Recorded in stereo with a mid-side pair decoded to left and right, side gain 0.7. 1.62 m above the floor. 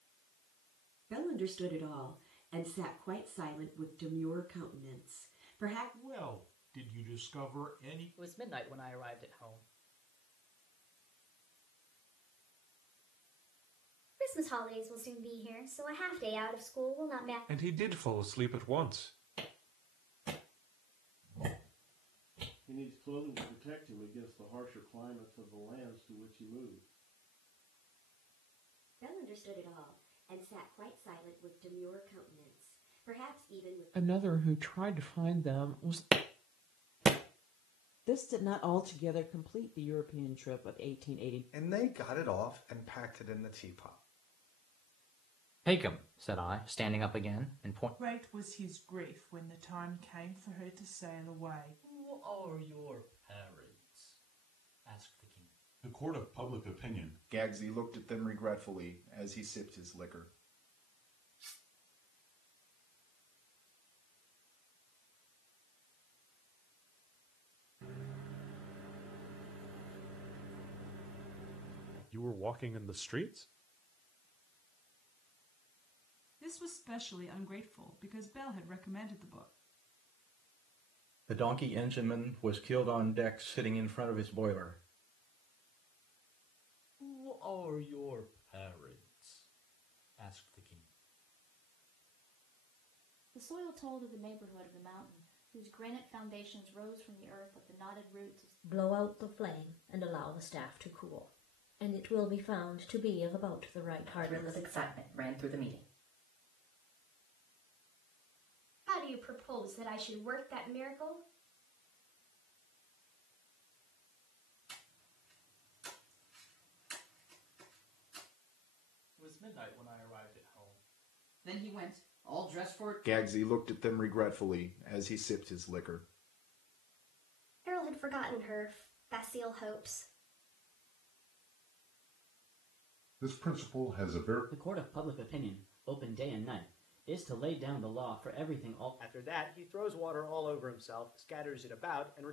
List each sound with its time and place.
1.1 s a woman speaking: 40° right, 4 m
5.9 s a man speaking: 30° right, 3 m
8.2 s a man speaking: 5° right, 1.4 m
14.2 s a woman speaking: 25° right, 2 m
17.5 s a man speaking: 65° right, 0.7 m
19.4 s a clap: 70° right, 4 m
22.7 s a man speaking: 50° right, 2.5 m
29.0 s a woman speaking: 60° right, 4.5 m
34.0 s a woman speaking: 35° right, 0.8 m
36.1 s a clap: 35° right, 1.2 m
38.1 s a woman speaking: 55° left, 0.6 m
41.5 s a man speaking: 65° left, 1.1 m
45.7 s a man speaking: 10° right, 0.9 m
48.0 s a woman speaking: 50° right, 1.7 m
51.8 s a man speaking: 35° right, 2.5 m
55.8 s a man speaking: 25° right, 2.5 m
57.3 s a man speaking: 35° right, 1.7 m
61.4 s cutlery clinking: 70° right, 3 m
67.8 s a microwave: 65° right, 2 m
72.1 s a man speaking: 10° right, 0.6 m
76.4 s a woman speaking: straight ahead, 1.7 m
81.3 s a man speaking: 40° right, 1.2 m
87.0 s a man speaking: 30° left, 1.2 m
93.3 s a woman speaking: 50° right, 3 m
98.6 s a woman speaking: 60° left, 1.0 m
104.1 s a man speaking: 65° right, 5.5 m
108.9 s a woman speaking: 50° right, 5 m
114.7 s breathing: 30° right, 3 m
119.2 s a man speaking: 50° right, 5.5 m
121.5 s a man speaking: 55° right, 2.5 m
123.0 s a man speaking: 60° left, 0.7 m
127.7 s a woman speaking: 40° right, 3 m
133.2 s a man speaking: 30° right, 1.3 m
134.5 s a man speaking: 40° right, 1.1 m
139.0 s a man speaking: 35° left, 1.2 m